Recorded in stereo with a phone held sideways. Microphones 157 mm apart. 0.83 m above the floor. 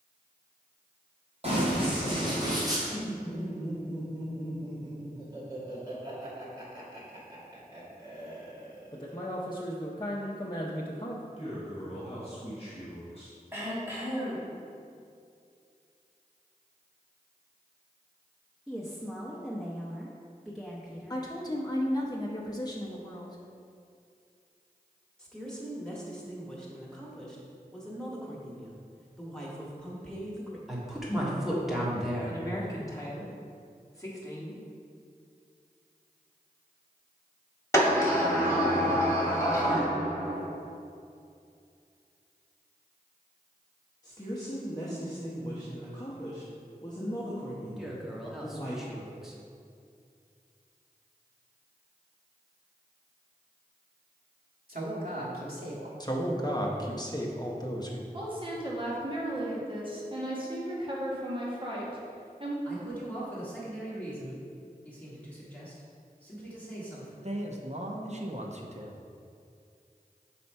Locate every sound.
1.4 s running footsteps: 40° right (ahead or behind), 2 m; by 2.8 s 25° right (ahead or behind), 2.5 m
2.9 s laughter: 25° right (ahead or behind), 2 m
8.9 s a man speaking: 30° left (ahead or behind), 0.5 m
11.4 s a man speaking: 40° left (ahead or behind), 1.3 m
13.5 s throat clearing: 15° right (ahead or behind), 1.2 m
18.7 s a woman speaking: centre (ahead or behind), 0.7 m
21.1 s a woman speaking: 25° left (ahead or behind), 0.6 m
25.2 s a woman speaking: 5° left (ahead or behind), 1.0 m
30.7 s a woman speaking: 5° right (ahead or behind), 1.4 m
32.3 s a woman speaking: 20° left (ahead or behind), 1.3 m
37.7 s a sliding door: 20° left (ahead or behind), 1.7 m
44.0 s a woman speaking: 25° left (ahead or behind), 0.9 m
47.8 s a man speaking: 5° right (ahead or behind), 1.1 m
54.7 s a man speaking: 75° right (ahead or behind), 1.4 m
56.0 s a man speaking: 25° left (ahead or behind), 0.7 m
58.1 s a woman speaking: 35° right (ahead or behind), 1.1 m
62.6 s a man speaking: 10° left (ahead or behind), 1.7 m
67.2 s a man speaking: 45° right (ahead or behind), 0.7 m